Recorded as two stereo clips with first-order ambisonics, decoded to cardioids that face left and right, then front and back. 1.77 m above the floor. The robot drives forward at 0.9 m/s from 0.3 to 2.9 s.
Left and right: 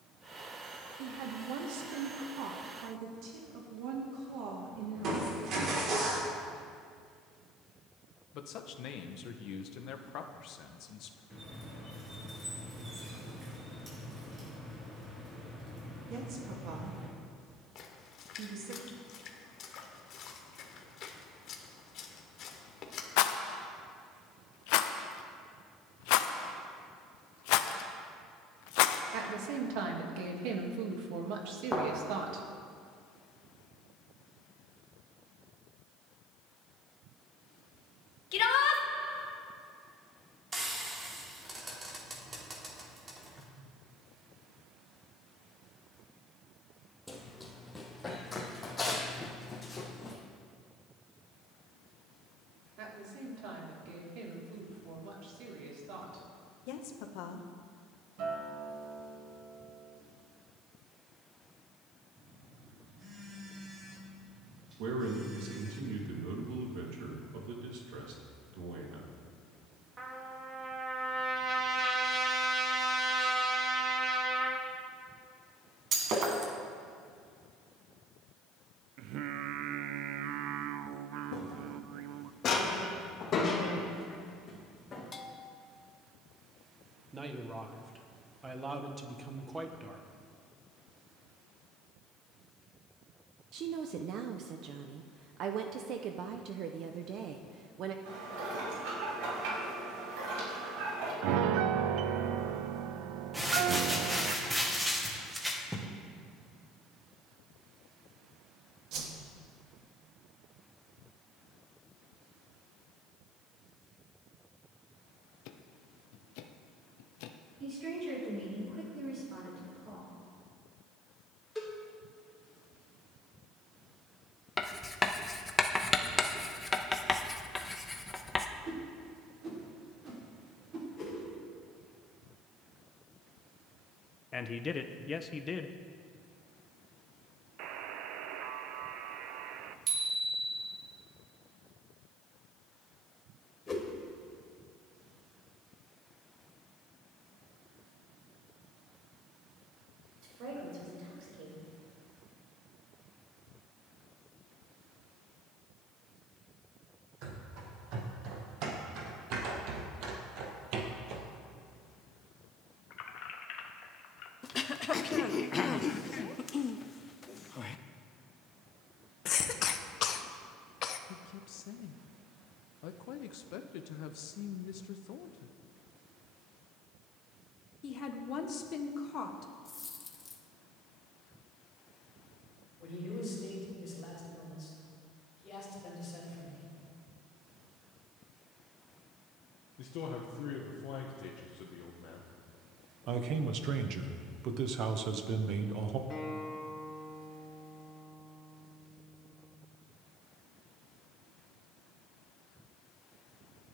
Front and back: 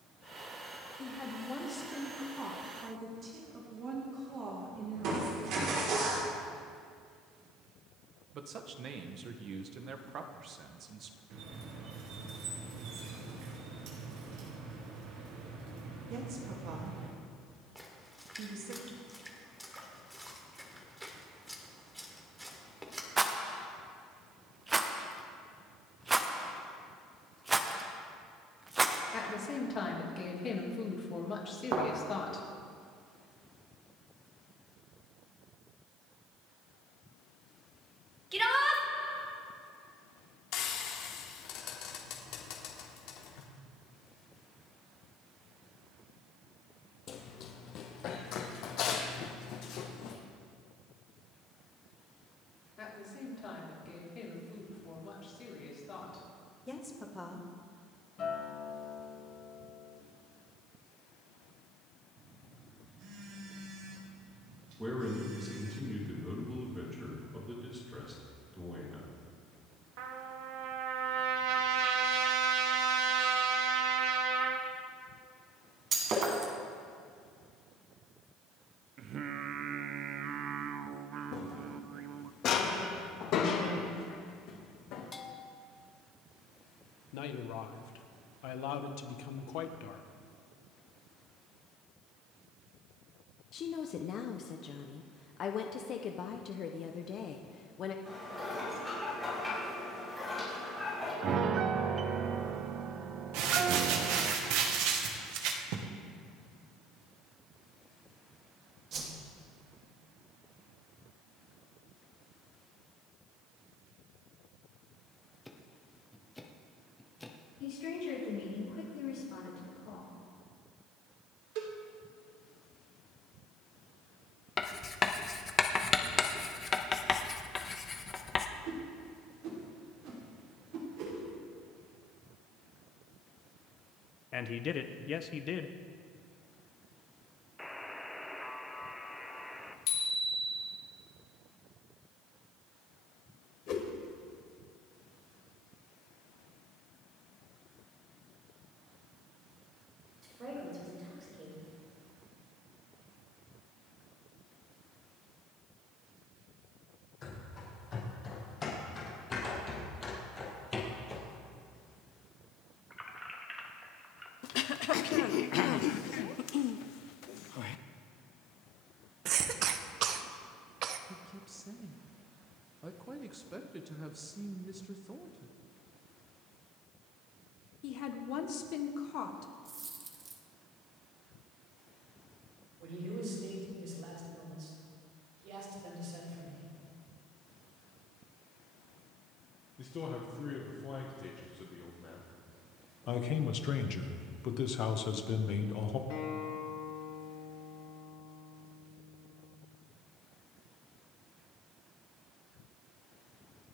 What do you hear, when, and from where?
1.0 s a woman speaking: 65° right, 2 m; by 5.8 s 115° right, 2 m
5.0 s crushing: 140° right, 4.5 m
8.3 s a man speaking: 125° left, 1.2 m
11.3 s a squeak: 165° right, 4.5 m
16.1 s a woman speaking: 135° right, 3 m
17.8 s a splash: 95° left, 1.7 m
23.2 s a rattle: 100° left, 0.9 m
29.1 s a woman speaking: 65° right, 2.5 m
31.7 s a thud: straight behind, 4.5 m
38.3 s a shout: 100° left, 2.5 m
40.5 s frying: 15° right, 2.5 m
47.1 s running footsteps: 5° left, 2 m; by 50.2 s 15° left, 4 m
52.8 s a woman speaking: 65° right, 4.5 m
56.7 s a woman speaking: 80° left, 1.8 m
58.2 s a guitar: 55° right, 3.5 m
62.2 s a phone buzzing: 160° right, 3 m
64.8 s a man speaking: 95° right, 3.5 m
70.0 s a trumpet: 165° right, 1.6 m
75.9 s breaking glass: 130° right, 2.5 m
79.0 s singing: 125° right, 0.5 m
81.3 s footsteps: 55° left, 3.5 m; by 85.0 s 15° left, 4.5 m
85.1 s a bell: 50° left, 1.3 m
87.1 s a man speaking: 15° right, 1.3 m
93.5 s a woman speaking: 50° right, 0.9 m
98.0 s dishes clattering: 90° right, 7.5 m
101.2 s a piano: 120° right, 0.7 m
103.3 s crumpling: 175° right, 1.8 m
108.9 s a whoosh: 125° right, 2.5 m
115.5 s ticking: 85° left, 1.0 m
117.6 s a woman speaking: 30° right, 7 m
121.5 s a cowbell: 175° left, 3.5 m
124.6 s writing: 30° left, 0.9 m
128.6 s a whoosh: 150° right, 3.5 m
131.0 s a whoosh: 160° left, 6 m
134.3 s a man speaking: 30° left, 0.8 m
137.6 s a buzzer: 85° right, 0.7 m
139.9 s a bicycle bell: 30° right, 2.5 m
143.7 s a whoosh: 20° left, 2 m
150.2 s a woman speaking: 115° right, 7 m
157.2 s running footsteps: 65° right, 5.5 m; by 161.3 s 80° right, 3 m
162.9 s keys jangling: 95° left, 1.5 m
164.4 s throat clearing: 25° left, 0.6 m
169.2 s a cough: 135° left, 1.2 m
171.1 s a woman speaking: 100° left, 0.8 m
177.8 s a woman speaking: 35° left, 1.5 m
179.7 s a dropped coin: 145° left, 1.3 m
182.8 s a man speaking: 150° left, 7 m
189.8 s a man speaking: 60° left, 1.6 m
193.1 s a man speaking: 45° right, 1.4 m
196.1 s a guitar: 20° left, 3 m